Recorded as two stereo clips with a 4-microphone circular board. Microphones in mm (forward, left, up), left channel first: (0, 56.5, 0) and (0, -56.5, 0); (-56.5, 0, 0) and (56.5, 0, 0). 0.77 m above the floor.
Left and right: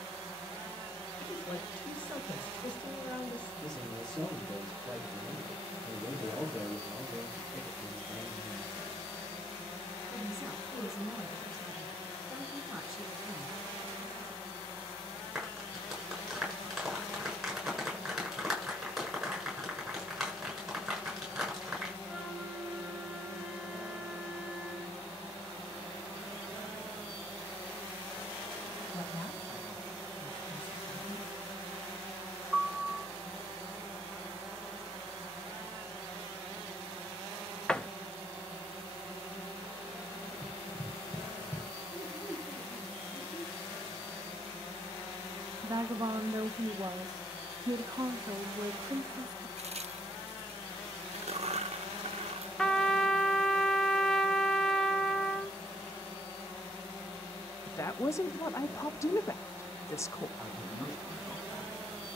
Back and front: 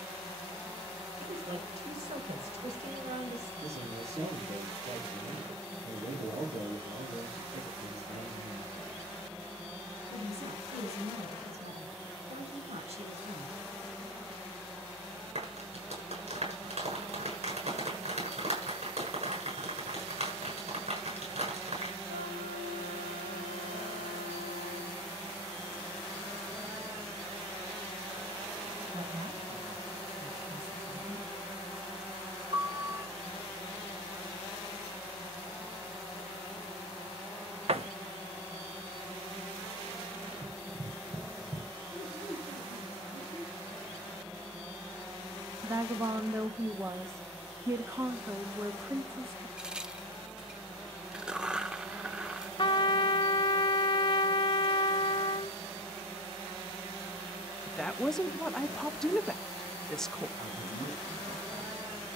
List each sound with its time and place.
1.2 s a woman speaking: 15° left, 3.5 m
3.6 s a man speaking: 5° left, 9 m
10.1 s a woman speaking: 5° right, 7.5 m
15.3 s a clap: 5° right, 8 m
22.1 s a flute: 5° right, 9 m
28.9 s a woman speaking: 15° left, 6 m
32.5 s a piano: 5° right, 1.6 m
37.7 s a door slam: 10° left, 0.8 m
40.4 s running footsteps: 15° right, 6 m; by 41.7 s 10° right, 4.5 m
41.9 s a man speaking: 10° left, 6.5 m
45.6 s a woman speaking: 55° right, 1.1 m
49.6 s a crack: 80° right, 0.7 m
52.6 s a trumpet: 170° left, 0.8 m
57.7 s a woman speaking: 100° left, 0.6 m
60.4 s a man speaking: 10° right, 7 m